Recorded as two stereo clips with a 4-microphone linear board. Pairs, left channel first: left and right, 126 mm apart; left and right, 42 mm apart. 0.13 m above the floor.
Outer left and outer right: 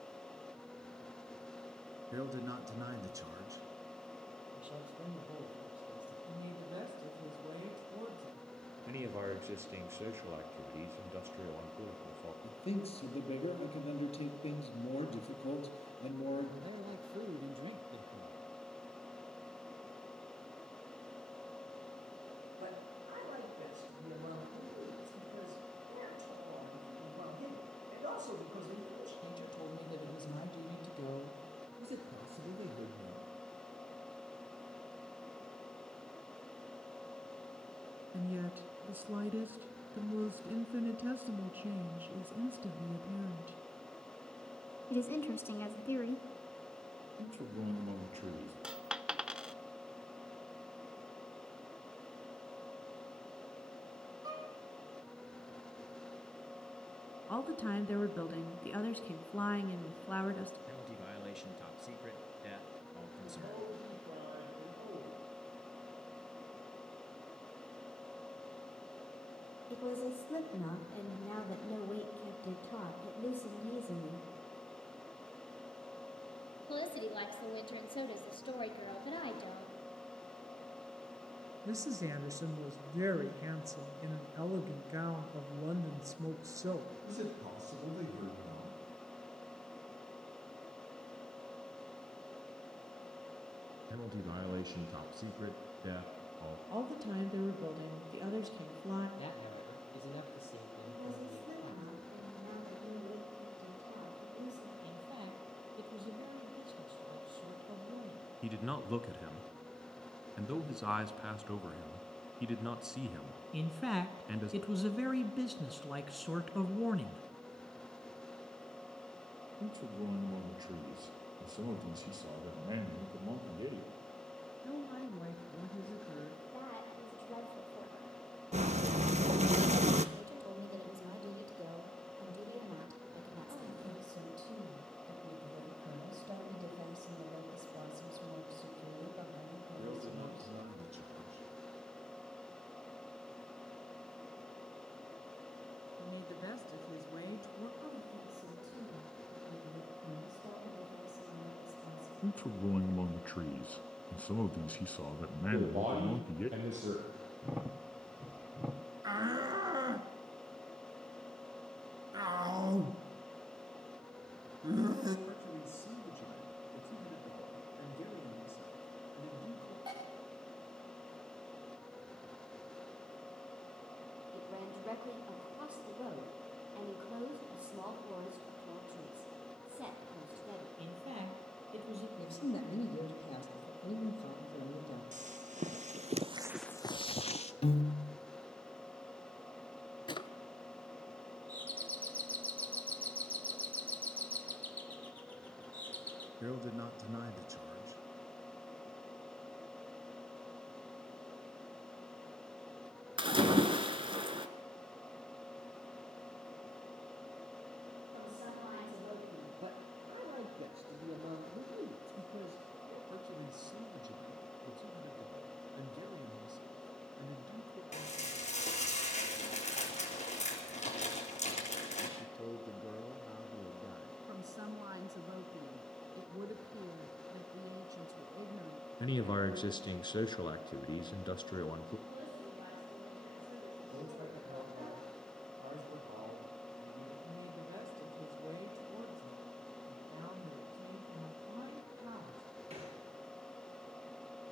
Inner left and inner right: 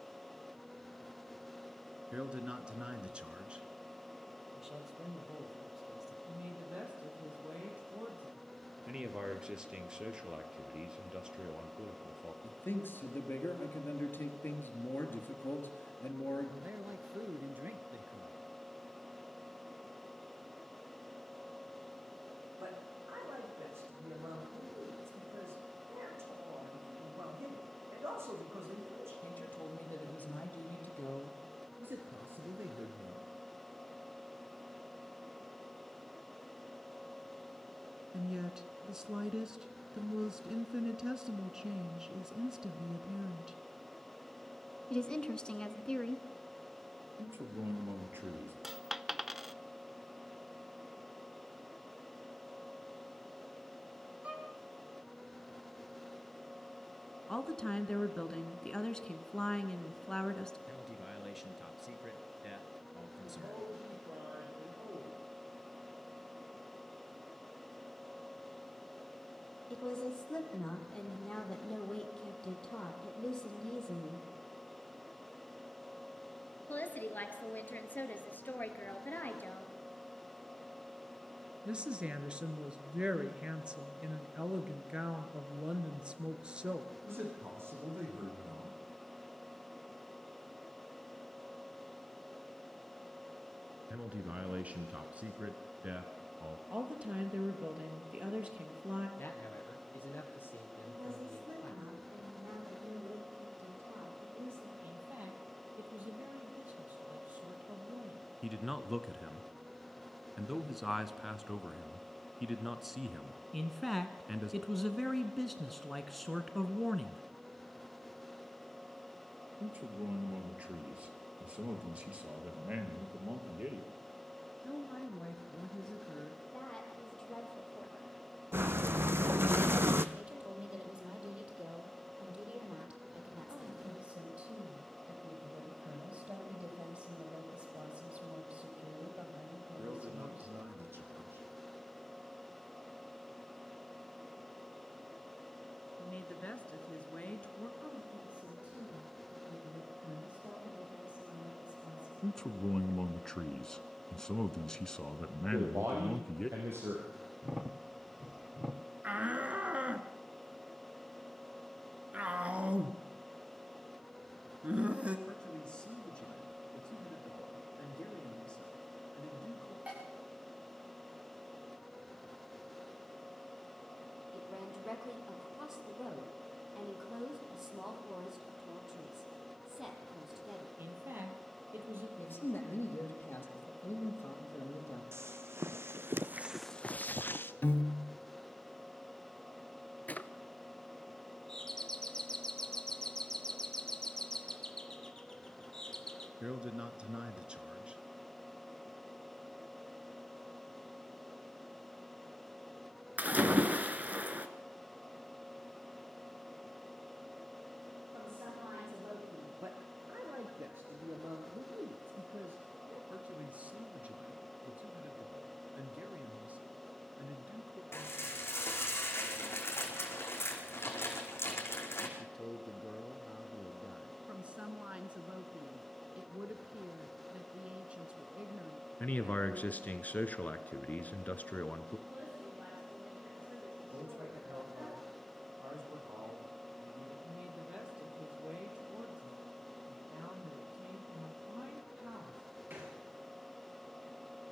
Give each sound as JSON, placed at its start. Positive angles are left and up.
{"t": 2.1, "sound": "a man speaking", "side_deg": -25, "distance_m": 2.0}
{"t": 4.5, "sound": "a man speaking", "side_deg": -10, "distance_m": 4.0}
{"t": 6.3, "sound": "a woman speaking", "side_deg": -35, "distance_m": 5.5}
{"t": 8.9, "sound": "a man speaking", "side_deg": -20, "distance_m": 2.5}
{"t": 12.4, "sound": "a man speaking", "side_deg": 55, "distance_m": 2.5}
{"t": 16.6, "sound": "a man speaking", "side_deg": -45, "distance_m": 1.5}
{"t": 22.6, "sound": "a man speaking", "side_deg": -80, "distance_m": 7.0}
{"t": 29.2, "sound": "a woman speaking", "side_deg": 40, "distance_m": 4.5}
{"t": 31.8, "sound": "a man speaking", "side_deg": -55, "distance_m": 2.5}
{"t": 38.1, "sound": "a woman speaking", "side_deg": -15, "distance_m": 1.2}
{"t": 44.9, "sound": "a woman speaking", "side_deg": 20, "distance_m": 1.4}
{"t": 47.2, "sound": "a man speaking", "side_deg": -60, "distance_m": 3.0}
{"t": 48.6, "sound": "a dropped coin", "side_deg": -5, "distance_m": 0.6}
{"t": 54.2, "sound": "a violin", "side_deg": -30, "distance_m": 2.5}
{"t": 57.3, "sound": "a woman speaking", "side_deg": 15, "distance_m": 1.5}
{"t": 60.7, "sound": "a man speaking", "side_deg": -5, "distance_m": 1.7}
{"t": 63.2, "sound": "a man speaking", "side_deg": -55, "distance_m": 5.0}
{"t": 69.7, "sound": "a woman speaking", "side_deg": 15, "distance_m": 4.0}
{"t": 76.7, "sound": "a woman speaking", "side_deg": 45, "distance_m": 2.5}
{"t": 81.7, "sound": "a woman speaking", "side_deg": -25, "distance_m": 1.7}
{"t": 87.0, "sound": "a man speaking", "side_deg": -70, "distance_m": 7.0}
{"t": 93.9, "sound": "a man speaking", "side_deg": -35, "distance_m": 1.4}
{"t": 96.7, "sound": "a woman speaking", "side_deg": -30, "distance_m": 3.0}
{"t": 99.2, "sound": "a man speaking", "side_deg": 50, "distance_m": 3.0}
{"t": 100.9, "sound": "a woman speaking", "side_deg": -70, "distance_m": 8.5}
{"t": 104.8, "sound": "a man speaking", "side_deg": -40, "distance_m": 3.5}
{"t": 108.4, "sound": "a man speaking", "side_deg": -5, "distance_m": 1.3}
{"t": 113.5, "sound": "a man speaking", "side_deg": 0, "distance_m": 1.1}
{"t": 119.6, "sound": "a man speaking", "side_deg": -35, "distance_m": 3.0}
{"t": 124.6, "sound": "a woman speaking", "side_deg": 10, "distance_m": 2.0}
{"t": 126.5, "sound": "a woman speaking", "side_deg": 15, "distance_m": 5.0}
{"t": 128.5, "sound": "breathing", "side_deg": -65, "distance_m": 1.1}
{"t": 130.2, "sound": "a woman speaking", "side_deg": -25, "distance_m": 4.0}
{"t": 133.5, "sound": "a woman speaking", "side_deg": -30, "distance_m": 5.0}
{"t": 139.8, "sound": "a man speaking", "side_deg": -60, "distance_m": 4.5}
{"t": 146.0, "sound": "a woman speaking", "side_deg": 30, "distance_m": 1.6}
{"t": 147.8, "sound": "a woman speaking", "side_deg": -30, "distance_m": 7.0}
{"t": 152.2, "sound": "a man speaking", "side_deg": 10, "distance_m": 1.0}
{"t": 155.5, "sound": "a man speaking", "side_deg": -75, "distance_m": 4.0}
{"t": 157.4, "sound": "a crack", "side_deg": -10, "distance_m": 1.0}
{"t": 159.0, "sound": "a shout", "side_deg": -30, "distance_m": 1.4}
{"t": 165.3, "sound": "a man speaking", "side_deg": 20, "distance_m": 7.0}
{"t": 169.9, "sound": "dishes clattering", "side_deg": -40, "distance_m": 8.5}
{"t": 174.3, "sound": "a woman speaking", "side_deg": -10, "distance_m": 4.5}
{"t": 180.8, "sound": "a man speaking", "side_deg": -60, "distance_m": 4.0}
{"t": 182.2, "sound": "a man speaking", "side_deg": 50, "distance_m": 6.0}
{"t": 185.1, "sound": "footsteps", "side_deg": -85, "distance_m": 1.8}
{"t": 187.6, "sound": "a piano", "side_deg": 55, "distance_m": 0.5}
{"t": 190.1, "sound": "a drawer", "side_deg": 40, "distance_m": 0.9}
{"t": 191.5, "sound": "a doorbell", "side_deg": 15, "distance_m": 1.7}
{"t": 196.4, "sound": "a man speaking", "side_deg": -25, "distance_m": 1.5}
{"t": 203.2, "sound": "a splash", "side_deg": -45, "distance_m": 1.7}
{"t": 208.1, "sound": "a woman speaking", "side_deg": -70, "distance_m": 8.0}
{"t": 209.6, "sound": "a man speaking", "side_deg": -55, "distance_m": 2.0}
{"t": 213.1, "sound": "a man speaking", "side_deg": -35, "distance_m": 2.0}
{"t": 217.9, "sound": "dishes clattering", "side_deg": 65, "distance_m": 5.0}
{"t": 222.2, "sound": "a man speaking", "side_deg": 5, "distance_m": 1.2}
{"t": 224.3, "sound": "a woman speaking", "side_deg": -30, "distance_m": 1.2}
{"t": 229.0, "sound": "a man speaking", "side_deg": 40, "distance_m": 1.3}
{"t": 232.1, "sound": "a woman speaking", "side_deg": -40, "distance_m": 7.0}
{"t": 233.9, "sound": "a man speaking", "side_deg": -70, "distance_m": 8.0}
{"t": 237.2, "sound": "a woman speaking", "side_deg": -30, "distance_m": 4.0}
{"t": 242.7, "sound": "a gunshot", "side_deg": -55, "distance_m": 5.5}